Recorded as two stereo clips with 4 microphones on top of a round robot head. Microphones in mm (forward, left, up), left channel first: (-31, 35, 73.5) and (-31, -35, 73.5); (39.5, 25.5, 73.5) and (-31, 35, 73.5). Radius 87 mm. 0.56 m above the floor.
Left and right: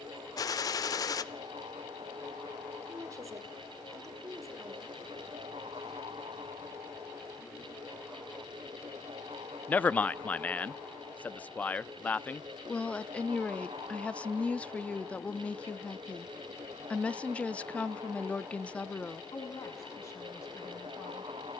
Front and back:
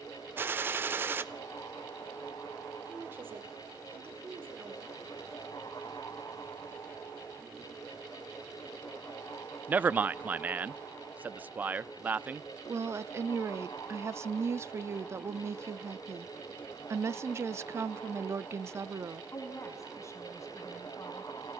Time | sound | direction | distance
0.4 | a gunshot | 115° left | 1.5 m
2.9 | a woman speaking | 130° right | 2.5 m
9.7 | a man speaking | 130° left | 0.7 m
12.7 | a woman speaking | 150° left | 0.9 m
19.3 | a woman speaking | 40° left | 6 m